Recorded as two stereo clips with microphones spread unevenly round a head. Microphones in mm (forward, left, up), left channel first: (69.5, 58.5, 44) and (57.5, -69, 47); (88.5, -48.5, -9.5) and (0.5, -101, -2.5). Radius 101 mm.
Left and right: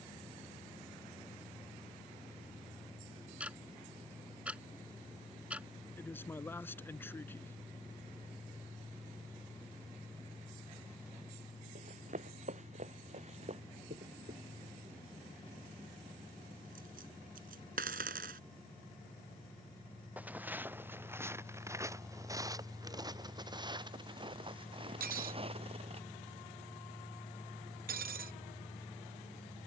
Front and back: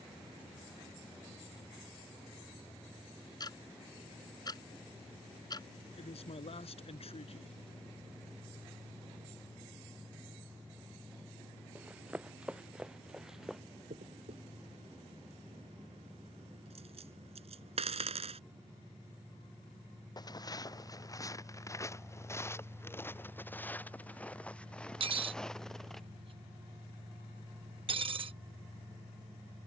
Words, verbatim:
It is my last entreaty.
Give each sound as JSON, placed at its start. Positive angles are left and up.
{"t": 3.4, "sound": "ticking", "azimuth_deg": -15}
{"t": 6.0, "sound": "a man speaking", "azimuth_deg": 10}
{"t": 11.8, "sound": "running footsteps", "azimuth_deg": -75}
{"t": 13.9, "sound": "a dropped coin", "azimuth_deg": -135}
{"t": 20.2, "sound": "footsteps", "azimuth_deg": -20}
{"t": 25.0, "sound": "cutlery clinking", "azimuth_deg": -130}